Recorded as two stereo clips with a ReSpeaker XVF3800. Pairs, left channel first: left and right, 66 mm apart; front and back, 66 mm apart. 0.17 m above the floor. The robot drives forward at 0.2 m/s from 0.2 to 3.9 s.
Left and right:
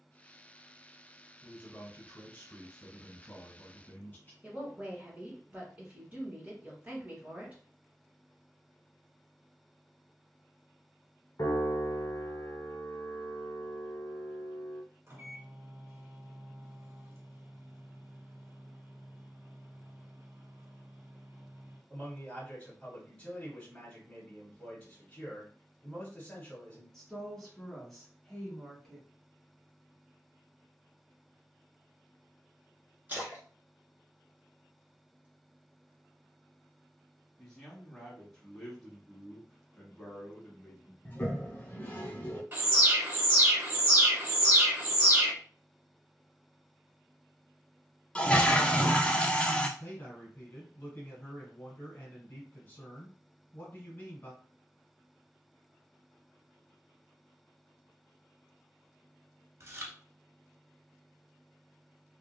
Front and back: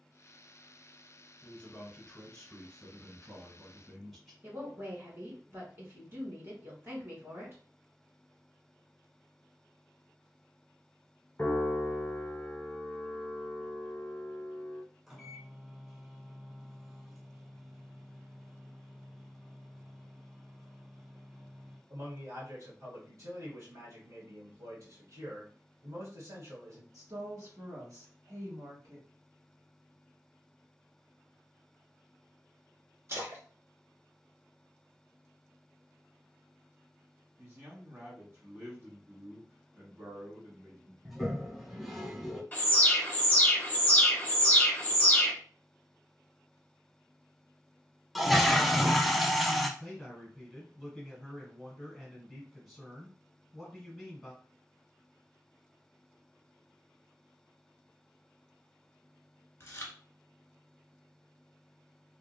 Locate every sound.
1.4 s a man speaking: 60° left, 1.9 m; by 4.3 s 90° left, 1.8 m
4.4 s a woman speaking: 150° right, 1.8 m
11.4 s a piano: 60° left, 0.9 m
15.1 s a microwave: 100° right, 1.1 m
21.9 s a man speaking: 165° left, 2 m
26.9 s a woman speaking: 175° left, 1.6 m
33.1 s a splash: 145° right, 1.3 m
37.4 s a man speaking: 175° left, 1.4 m
41.0 s a toilet flushing: 90° left, 0.7 m
42.5 s an alarm: 55° right, 1.4 m
48.1 s a toilet flushing: 95° left, 0.5 m
49.8 s a man speaking: 95° left, 1.5 m
59.6 s chewing: 50° right, 0.9 m